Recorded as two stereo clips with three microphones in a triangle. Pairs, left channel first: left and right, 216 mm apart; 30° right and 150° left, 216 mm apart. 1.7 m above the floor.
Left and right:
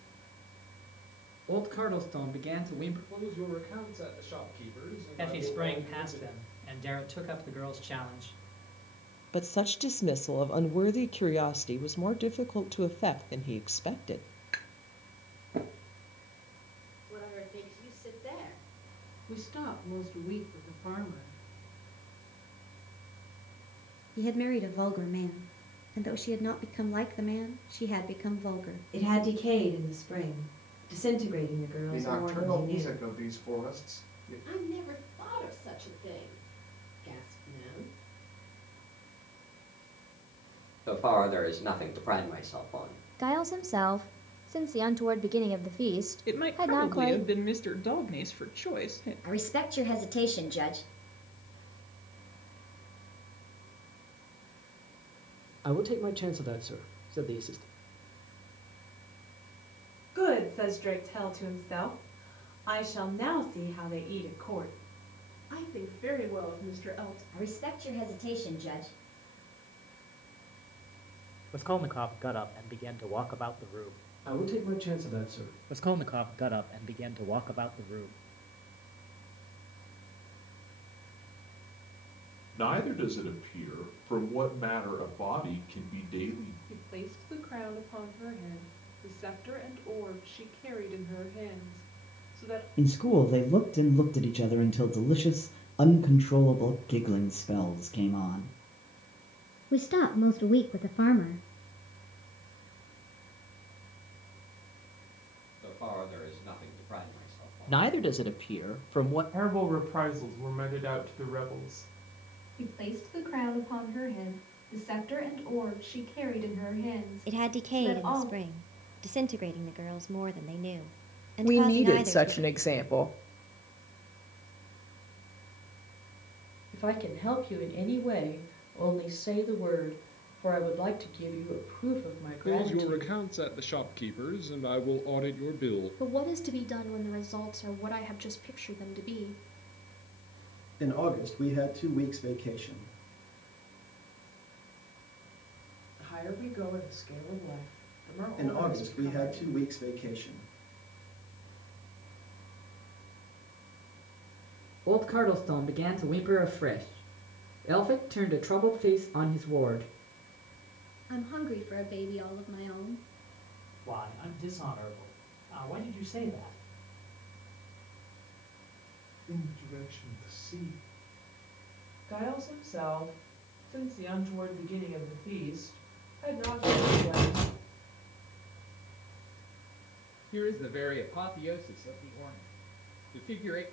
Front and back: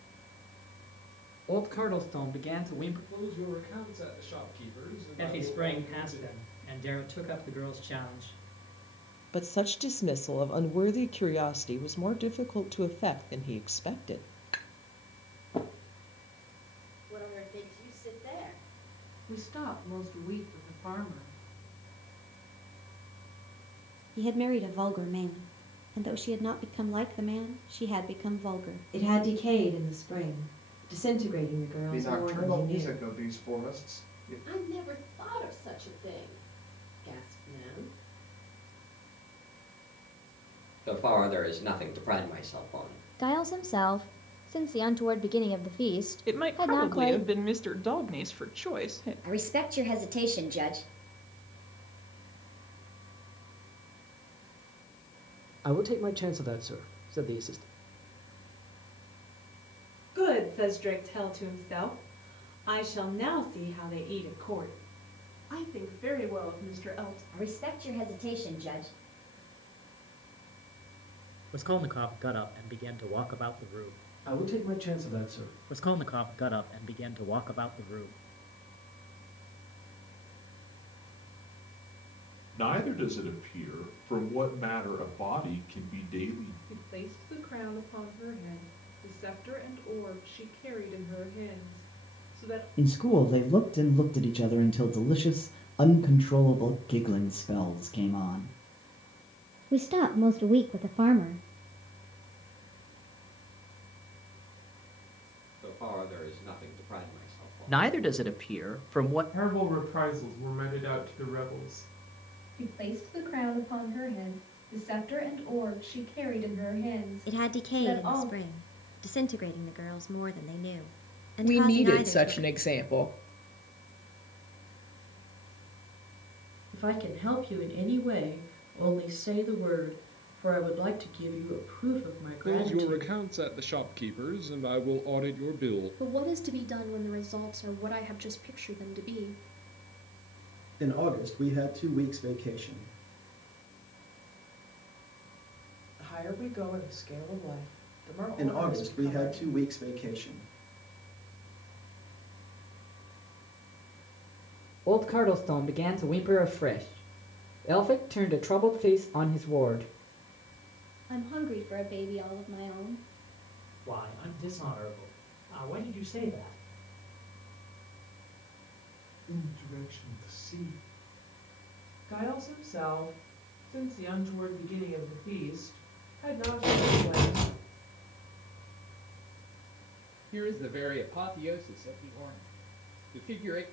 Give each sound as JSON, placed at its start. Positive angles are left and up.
{"t": 1.5, "sound": "a man speaking", "azimuth_deg": -75, "distance_m": 1.4}
{"t": 3.1, "sound": "a man speaking", "azimuth_deg": -10, "distance_m": 3.0}
{"t": 5.2, "sound": "a man speaking", "azimuth_deg": 0, "distance_m": 3.0}
{"t": 9.3, "sound": "a woman speaking", "azimuth_deg": 25, "distance_m": 0.5}
{"t": 14.5, "sound": "tapping", "azimuth_deg": -90, "distance_m": 0.8}
{"t": 17.1, "sound": "a woman speaking", "azimuth_deg": 5, "distance_m": 5.5}
{"t": 19.3, "sound": "a woman speaking", "azimuth_deg": 50, "distance_m": 4.5}
{"t": 24.2, "sound": "a woman speaking", "azimuth_deg": 100, "distance_m": 0.8}
{"t": 28.9, "sound": "a woman speaking", "azimuth_deg": 35, "distance_m": 3.0}
{"t": 31.9, "sound": "a man speaking", "azimuth_deg": 15, "distance_m": 3.5}
{"t": 34.5, "sound": "a woman speaking", "azimuth_deg": 35, "distance_m": 3.5}
{"t": 40.9, "sound": "a man speaking", "azimuth_deg": 15, "distance_m": 3.0}
{"t": 43.2, "sound": "a woman speaking", "azimuth_deg": -50, "distance_m": 0.5}
{"t": 46.3, "sound": "a woman speaking", "azimuth_deg": 60, "distance_m": 0.8}
{"t": 49.2, "sound": "a woman speaking", "azimuth_deg": 105, "distance_m": 1.4}
{"t": 55.6, "sound": "a man speaking", "azimuth_deg": -145, "distance_m": 0.7}
{"t": 60.1, "sound": "a woman speaking", "azimuth_deg": 15, "distance_m": 4.0}
{"t": 65.5, "sound": "a woman speaking", "azimuth_deg": 55, "distance_m": 3.5}
{"t": 67.3, "sound": "a woman speaking", "azimuth_deg": 65, "distance_m": 2.0}
{"t": 71.5, "sound": "a man speaking", "azimuth_deg": 170, "distance_m": 0.7}
{"t": 74.2, "sound": "a man speaking", "azimuth_deg": -10, "distance_m": 3.0}
{"t": 75.7, "sound": "a man speaking", "azimuth_deg": -45, "distance_m": 0.6}
{"t": 82.5, "sound": "a man speaking", "azimuth_deg": 25, "distance_m": 2.5}
{"t": 86.7, "sound": "a woman speaking", "azimuth_deg": 0, "distance_m": 3.5}
{"t": 92.8, "sound": "a man speaking", "azimuth_deg": 30, "distance_m": 0.9}
{"t": 99.7, "sound": "a woman speaking", "azimuth_deg": 95, "distance_m": 0.5}
{"t": 105.6, "sound": "a man speaking", "azimuth_deg": 50, "distance_m": 4.0}
{"t": 107.7, "sound": "a man speaking", "azimuth_deg": 55, "distance_m": 0.6}
{"t": 109.3, "sound": "a woman speaking", "azimuth_deg": -10, "distance_m": 1.7}
{"t": 112.6, "sound": "a woman speaking", "azimuth_deg": 15, "distance_m": 5.5}
{"t": 117.3, "sound": "a woman speaking", "azimuth_deg": -35, "distance_m": 0.6}
{"t": 121.4, "sound": "a woman speaking", "azimuth_deg": 10, "distance_m": 0.7}
{"t": 126.7, "sound": "a woman speaking", "azimuth_deg": 130, "distance_m": 2.0}
{"t": 132.4, "sound": "a man speaking", "azimuth_deg": 120, "distance_m": 0.6}
{"t": 136.0, "sound": "a woman speaking", "azimuth_deg": 120, "distance_m": 1.2}
{"t": 140.8, "sound": "a man speaking", "azimuth_deg": 115, "distance_m": 1.5}
{"t": 146.0, "sound": "a woman speaking", "azimuth_deg": 60, "distance_m": 3.5}
{"t": 148.4, "sound": "a man speaking", "azimuth_deg": 60, "distance_m": 3.0}
{"t": 154.9, "sound": "a man speaking", "azimuth_deg": -90, "distance_m": 1.0}
{"t": 161.1, "sound": "a woman speaking", "azimuth_deg": 90, "distance_m": 2.0}
{"t": 163.8, "sound": "a man speaking", "azimuth_deg": 30, "distance_m": 4.5}
{"t": 169.3, "sound": "a man speaking", "azimuth_deg": -5, "distance_m": 3.0}
{"t": 172.1, "sound": "a woman speaking", "azimuth_deg": -5, "distance_m": 3.5}
{"t": 176.4, "sound": "tape being pulled", "azimuth_deg": 20, "distance_m": 5.0}
{"t": 180.3, "sound": "a woman speaking", "azimuth_deg": 105, "distance_m": 1.0}